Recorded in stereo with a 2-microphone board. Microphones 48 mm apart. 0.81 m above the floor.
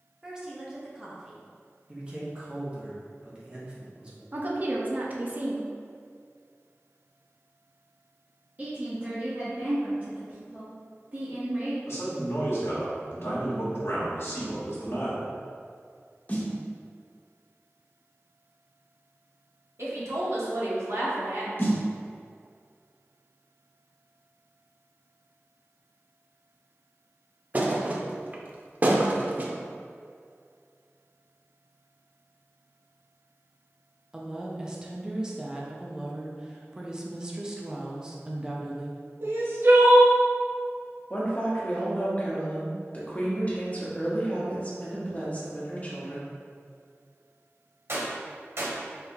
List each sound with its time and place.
0.2 s a woman speaking: 15° right (ahead or behind), 0.9 m
1.9 s a man speaking: 25° right (ahead or behind), 1.1 m
4.3 s a woman speaking: 40° right (ahead or behind), 0.7 m
8.6 s a woman speaking: 35° right (ahead or behind), 1.2 m
11.9 s a man speaking: 55° left (ahead or behind), 1.3 m
16.3 s a snare drum: 35° left (ahead or behind), 0.7 m
19.8 s a woman speaking: 70° right (ahead or behind), 1.4 m
21.6 s a snare drum: 45° left (ahead or behind), 0.9 m
27.5 s a thud: 35° right (ahead or behind), 0.5 m
34.1 s a woman speaking: 15° right (ahead or behind), 0.6 m
39.2 s crying: 50° right (ahead or behind), 0.7 m
41.1 s a woman speaking: 30° left (ahead or behind), 1.2 m
47.9 s a gunshot: 55° right (ahead or behind), 0.9 m